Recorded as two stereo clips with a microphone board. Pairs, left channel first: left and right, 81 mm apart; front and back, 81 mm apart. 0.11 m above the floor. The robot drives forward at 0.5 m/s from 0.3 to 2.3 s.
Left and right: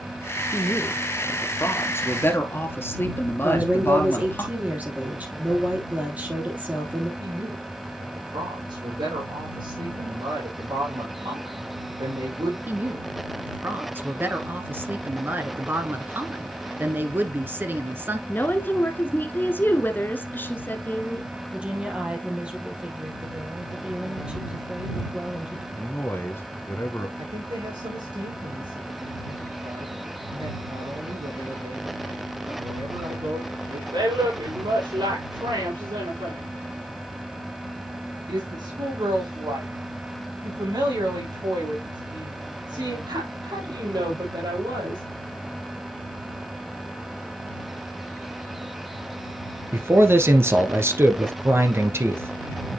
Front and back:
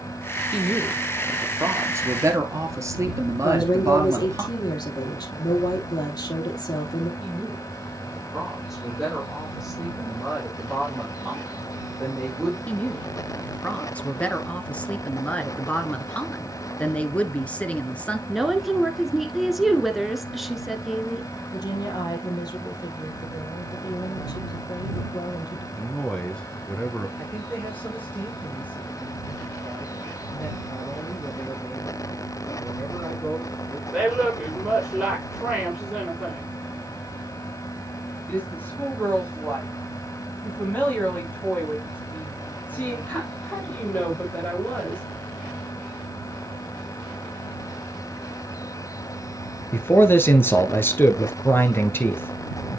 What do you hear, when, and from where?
0.5 s a woman speaking: 105° left, 1.4 m; by 4.4 s 145° left, 1.8 m
3.4 s a woman speaking: 20° right, 3.5 m
7.2 s a woman speaking: 95° right, 5 m
12.7 s a woman speaking: 55° right, 1.1 m
18.3 s a woman speaking: 95° left, 1.1 m
21.5 s a woman speaking: 15° right, 3 m
25.8 s a man speaking: 70° left, 1.4 m
27.2 s a man speaking: 65° right, 7 m
33.9 s a woman speaking: 95° right, 6.5 m
38.3 s a woman speaking: 70° right, 7 m
43.1 s a woman speaking: 70° right, 5 m
49.7 s a man speaking: 45° right, 1.4 m